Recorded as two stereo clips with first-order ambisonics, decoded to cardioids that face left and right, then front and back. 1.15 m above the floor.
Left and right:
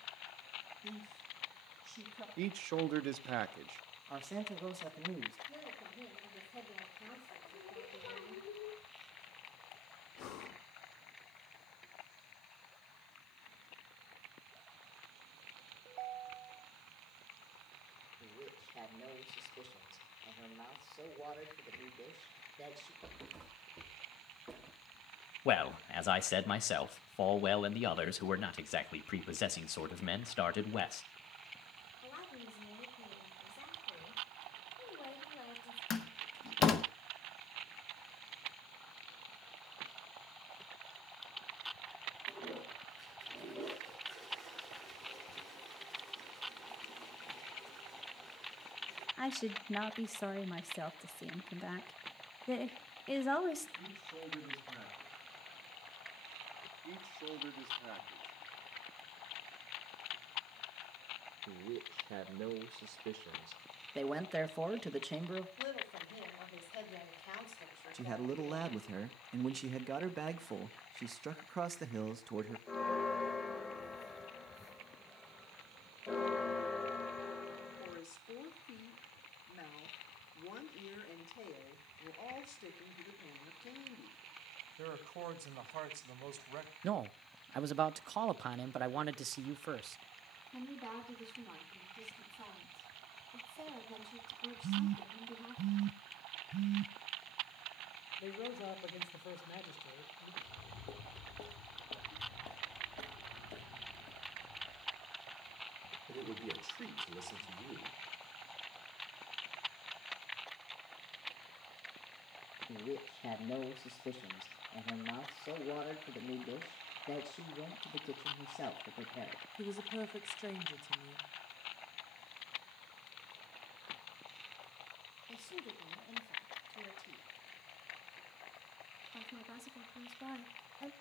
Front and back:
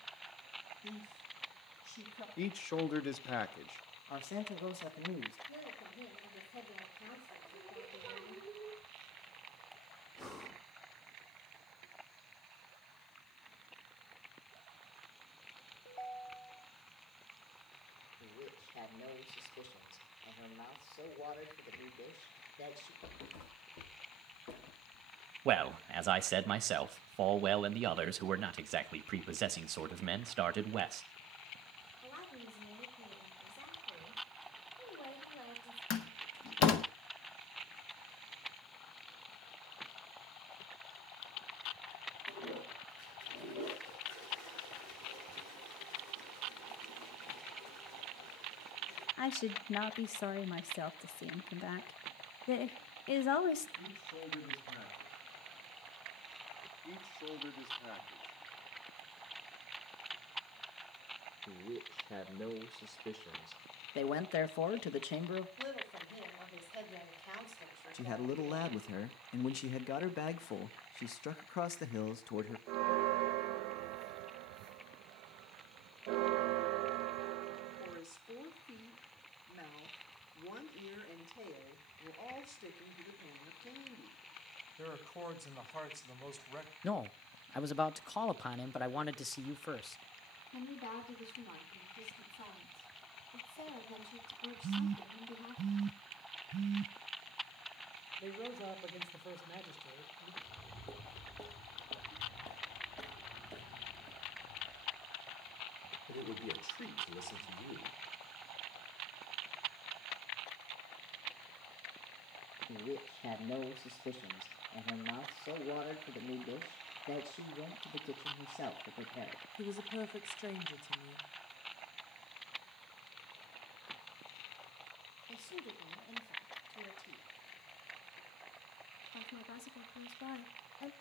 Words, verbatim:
Each shouldered his package. Our Santa Rosa canoes. The witch had no suspicions, and her mouth so watered for the new dish that she... Well, as I said myself, Falwell and the others, who were not exactly prepossessing sort of men, started west. I should not be sorry myself to see him come back. It is always... Each shouldered his package. Each shouldered his package. The witch had no suspicions. They went, therefore, to the chamber of... Little from him or his head young counselors. She had a little lad with her, and when she had got her bag full, she struck across the hills toward her... There are chords in the hearts of the most wrecked... No, I was about to call upon him, but I wanted to see you first. Henry bowed to this remark in distant silence, but Sarah ventured to urge something on behalf of him. They rose up against the first magistrate. But it would be a treat to listen to you. The witch had no suspicions, and her mouth so watered for the new dish that she went to the kitchen herself to prepare it. He was a perfect stranger to me. They suited me, in fact, to a tea. Half my bicycle close by, and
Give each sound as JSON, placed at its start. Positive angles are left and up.
{"t": 0.8, "sound": "a woman speaking", "azimuth_deg": 5, "distance_m": 9.0}
{"t": 2.4, "sound": "a man speaking", "azimuth_deg": -55, "distance_m": 0.8}
{"t": 4.1, "sound": "a man speaking", "azimuth_deg": -10, "distance_m": 1.5}
{"t": 5.5, "sound": "a woman speaking", "azimuth_deg": 10, "distance_m": 4.0}
{"t": 7.4, "sound": "singing", "azimuth_deg": 105, "distance_m": 4.5}
{"t": 10.2, "sound": "breathing", "azimuth_deg": 75, "distance_m": 1.3}
{"t": 15.8, "sound": "a ringtone", "azimuth_deg": -45, "distance_m": 3.0}
{"t": 18.2, "sound": "a man speaking", "azimuth_deg": 0, "distance_m": 3.5}
{"t": 23.0, "sound": "a thud", "azimuth_deg": -5, "distance_m": 2.5}
{"t": 25.4, "sound": "a man speaking", "azimuth_deg": 130, "distance_m": 1.0}
{"t": 32.0, "sound": "a woman speaking", "azimuth_deg": 55, "distance_m": 4.0}
{"t": 35.9, "sound": "a door slam", "azimuth_deg": 35, "distance_m": 1.3}
{"t": 42.3, "sound": "a toilet flushing", "azimuth_deg": 15, "distance_m": 7.5}
{"t": 49.2, "sound": "a woman speaking", "azimuth_deg": 5, "distance_m": 0.9}
{"t": 53.8, "sound": "a man speaking", "azimuth_deg": -15, "distance_m": 6.5}
{"t": 56.8, "sound": "a man speaking", "azimuth_deg": -50, "distance_m": 2.0}
{"t": 61.5, "sound": "a man speaking", "azimuth_deg": -85, "distance_m": 1.0}
{"t": 64.0, "sound": "a man speaking", "azimuth_deg": -5, "distance_m": 1.0}
{"t": 65.6, "sound": "a woman speaking", "azimuth_deg": 75, "distance_m": 4.0}
{"t": 67.9, "sound": "a man speaking", "azimuth_deg": -25, "distance_m": 0.9}
{"t": 72.7, "sound": "a bell", "azimuth_deg": 165, "distance_m": 0.6}
{"t": 77.8, "sound": "a woman speaking", "azimuth_deg": 60, "distance_m": 2.5}
{"t": 84.8, "sound": "a man speaking", "azimuth_deg": -75, "distance_m": 2.5}
{"t": 86.8, "sound": "a man speaking", "azimuth_deg": -65, "distance_m": 0.6}
{"t": 90.5, "sound": "a woman speaking", "azimuth_deg": 10, "distance_m": 7.0}
{"t": 94.6, "sound": "a phone buzzing", "azimuth_deg": -125, "distance_m": 1.1}
{"t": 98.2, "sound": "a man speaking", "azimuth_deg": 90, "distance_m": 2.0}
{"t": 100.4, "sound": "footsteps", "azimuth_deg": 90, "distance_m": 2.0}
{"t": 106.1, "sound": "a man speaking", "azimuth_deg": -5, "distance_m": 3.5}
{"t": 112.7, "sound": "a man speaking", "azimuth_deg": 35, "distance_m": 1.6}
{"t": 119.6, "sound": "a woman speaking", "azimuth_deg": 15, "distance_m": 1.7}
{"t": 125.3, "sound": "a woman speaking", "azimuth_deg": 45, "distance_m": 3.0}
{"t": 129.1, "sound": "a woman speaking", "azimuth_deg": 5, "distance_m": 1.9}